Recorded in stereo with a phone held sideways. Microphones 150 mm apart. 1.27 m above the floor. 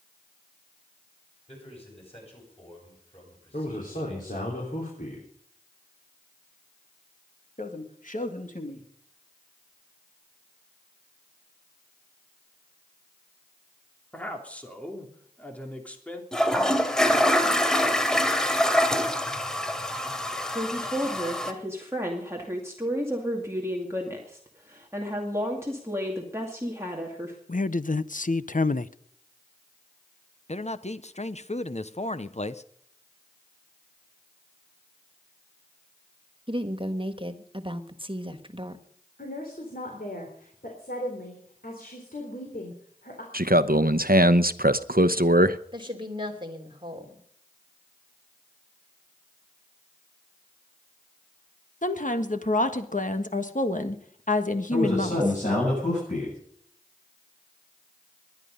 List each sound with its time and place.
1.5 s a man speaking: 45° left (ahead or behind), 9.5 m
3.5 s a man speaking: 70° left (ahead or behind), 4.5 m
7.6 s a man speaking: 60° left (ahead or behind), 2.5 m
14.1 s a man speaking: 10° left (ahead or behind), 3 m
16.3 s a toilet flushing: 5° left (ahead or behind), 1.7 m
20.5 s a woman speaking: 20° right (ahead or behind), 2.5 m
27.5 s a man speaking: 65° left (ahead or behind), 0.6 m
30.5 s a man speaking: 50° left (ahead or behind), 0.8 m
36.5 s a woman speaking: 35° right (ahead or behind), 1.4 m
39.2 s a woman speaking: 85° left, 3.5 m
43.3 s a man speaking: 85° right, 0.8 m
45.7 s a woman speaking: 35° right (ahead or behind), 3 m
51.8 s a woman speaking: 60° left (ahead or behind), 1.5 m
54.7 s a man speaking: 60° left (ahead or behind), 9 m